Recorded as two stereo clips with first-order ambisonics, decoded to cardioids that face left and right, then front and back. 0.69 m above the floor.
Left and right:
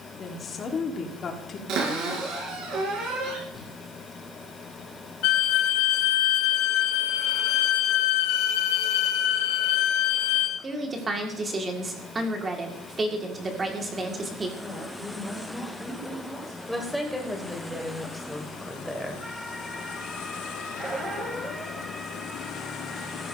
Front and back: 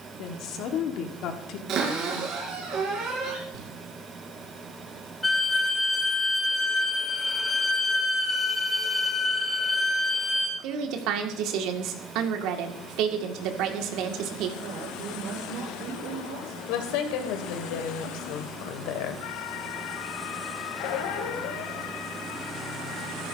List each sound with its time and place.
0.2 s a woman speaking: 30° left, 1.7 m
1.7 s a cupboard door: 130° right, 5 m
3.5 s crumpling: 175° right, 3.5 m
5.2 s a violin: 80° left, 2 m
10.6 s a woman speaking: 160° right, 2 m
14.6 s a woman speaking: 175° left, 3.5 m
16.7 s a woman speaking: straight ahead, 2.5 m
20.8 s a squeak: 15° right, 1.8 m